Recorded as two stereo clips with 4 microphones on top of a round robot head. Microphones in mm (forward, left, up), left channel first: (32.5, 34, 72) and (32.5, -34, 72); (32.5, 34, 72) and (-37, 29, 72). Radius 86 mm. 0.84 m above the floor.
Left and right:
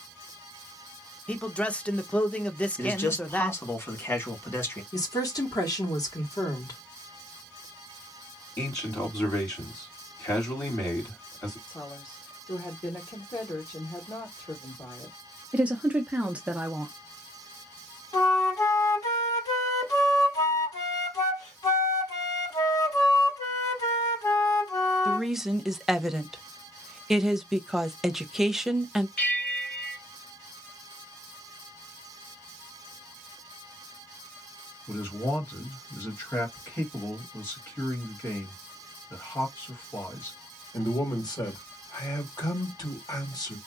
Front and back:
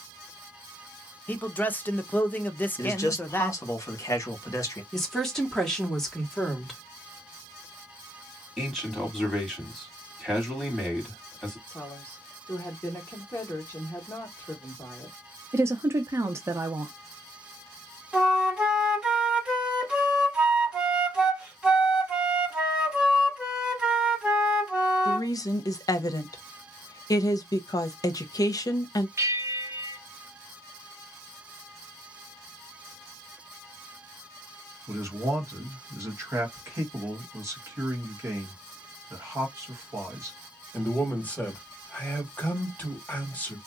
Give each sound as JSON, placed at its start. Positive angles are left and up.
{"t": 1.3, "sound": "a man speaking", "azimuth_deg": 35, "distance_m": 0.7}
{"t": 2.8, "sound": "a man speaking", "azimuth_deg": 40, "distance_m": 1.4}
{"t": 4.9, "sound": "a woman speaking", "azimuth_deg": 90, "distance_m": 1.5}
{"t": 8.6, "sound": "a man speaking", "azimuth_deg": 95, "distance_m": 1.8}
{"t": 11.7, "sound": "a woman speaking", "azimuth_deg": 70, "distance_m": 1.3}
{"t": 15.5, "sound": "a woman speaking", "azimuth_deg": -150, "distance_m": 0.6}
{"t": 18.1, "sound": "a flute", "azimuth_deg": 105, "distance_m": 2.0}
{"t": 25.1, "sound": "a woman speaking", "azimuth_deg": -5, "distance_m": 0.7}
{"t": 29.2, "sound": "a bell", "azimuth_deg": 160, "distance_m": 0.8}
{"t": 34.9, "sound": "a man speaking", "azimuth_deg": 140, "distance_m": 1.4}
{"t": 40.7, "sound": "a man speaking", "azimuth_deg": 70, "distance_m": 1.5}